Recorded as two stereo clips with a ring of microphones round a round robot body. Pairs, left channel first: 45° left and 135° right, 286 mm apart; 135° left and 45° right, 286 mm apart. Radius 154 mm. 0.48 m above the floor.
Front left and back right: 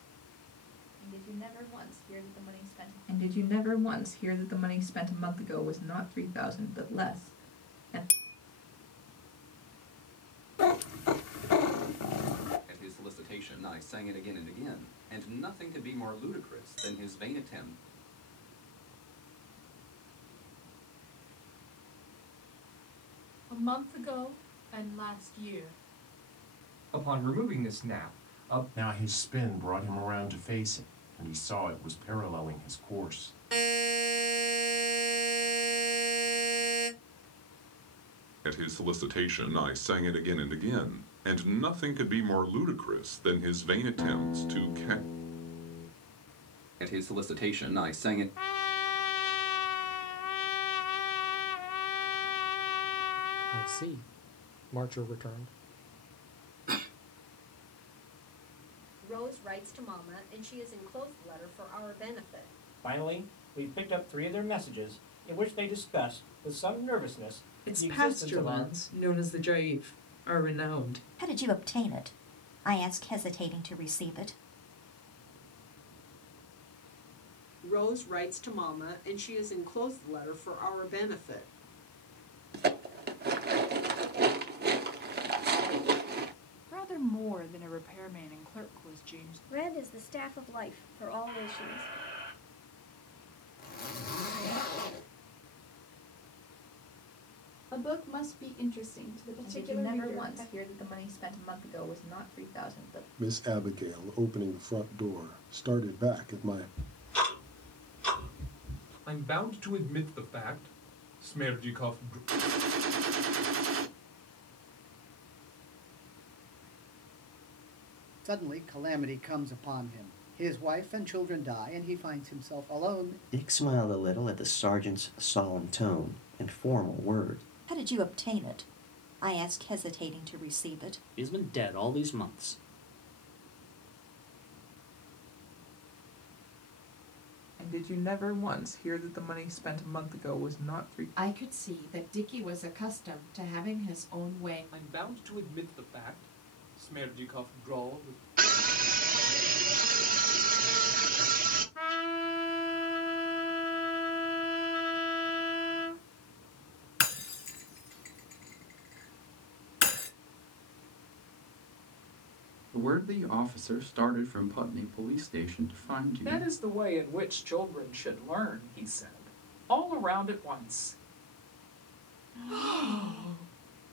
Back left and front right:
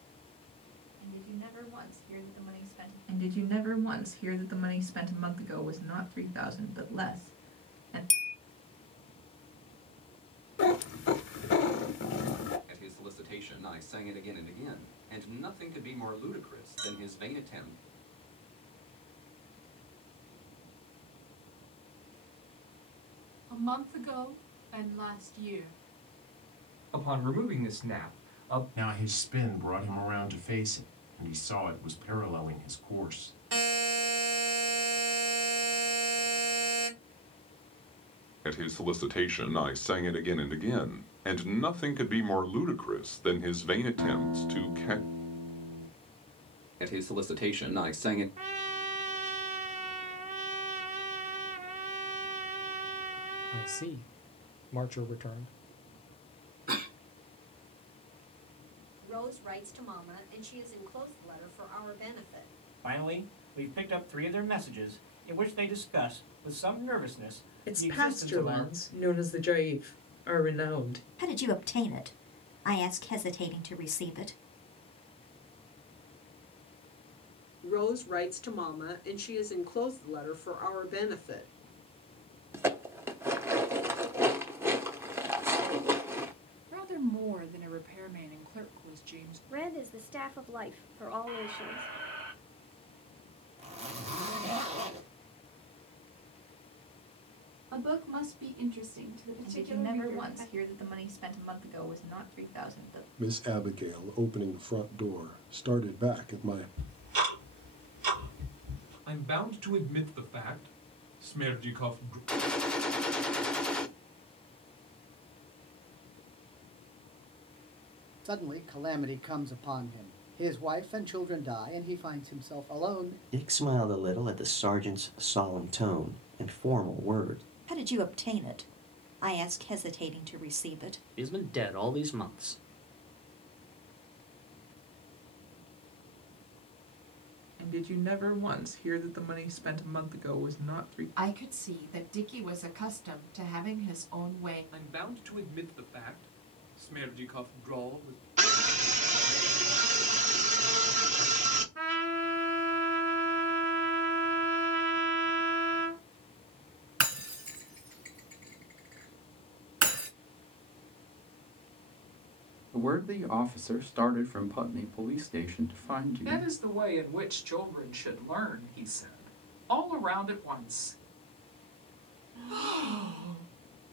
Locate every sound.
1.0 s a woman speaking: 25° right, 2.5 m
3.1 s a woman speaking: 5° right, 3 m
8.1 s a bell: 20° left, 1.6 m
10.6 s a cat meowing: 85° left, 0.5 m
12.7 s a man speaking: 45° right, 3 m
16.8 s a clink: 70° right, 1.8 m
23.5 s a woman speaking: 35° right, 2.5 m
26.9 s a man speaking: 90° right, 1.7 m
28.8 s a man speaking: 35° right, 3 m
33.5 s a buzzer: 50° right, 3 m
38.5 s a man speaking: 140° right, 0.9 m
44.0 s a guitar: 10° right, 3 m
46.8 s a man speaking: 100° right, 1.0 m
48.4 s a trumpet: 20° left, 0.6 m
53.5 s a man speaking: 100° left, 0.7 m
56.7 s a cough: 90° right, 1.0 m
59.0 s a woman speaking: 50° right, 1.9 m
62.8 s a man speaking: 30° right, 2.5 m
67.7 s a woman speaking: 85° left, 1.5 m
71.2 s a woman speaking: 115° left, 0.9 m
77.6 s a woman speaking: 85° left, 1.4 m
82.5 s dishes clattering: 120° right, 0.7 m
86.7 s a woman speaking: 35° right, 0.8 m
89.5 s a woman speaking: 35° left, 0.8 m
91.3 s a squeak: 65° right, 2.5 m
93.6 s a zipper: 10° left, 1.3 m
97.7 s a woman speaking: 35° right, 2 m
99.4 s a woman speaking: 30° right, 2.5 m
103.2 s a man speaking: 85° right, 0.7 m
106.8 s ticking: 40° right, 3 m
109.1 s a man speaking: 40° right, 2.5 m
112.3 s a gunshot: 140° right, 0.7 m
118.2 s a man speaking: 105° right, 0.7 m
123.3 s a man speaking: 5° left, 0.9 m
127.7 s a woman speaking: 80° right, 0.8 m
131.2 s a man speaking: 35° left, 1.0 m
137.6 s a woman speaking: 30° right, 1.1 m
141.2 s a woman speaking: 60° right, 3 m
144.7 s a man speaking: 60° right, 1.8 m
148.4 s a scream: 95° right, 0.9 m
151.8 s a trumpet: straight ahead, 2.5 m
157.0 s breaking glass: 10° right, 3.5 m
162.7 s a man speaking: 125° right, 1.2 m
166.2 s a woman speaking: 55° right, 2.5 m
172.3 s a gasp: 45° right, 1.8 m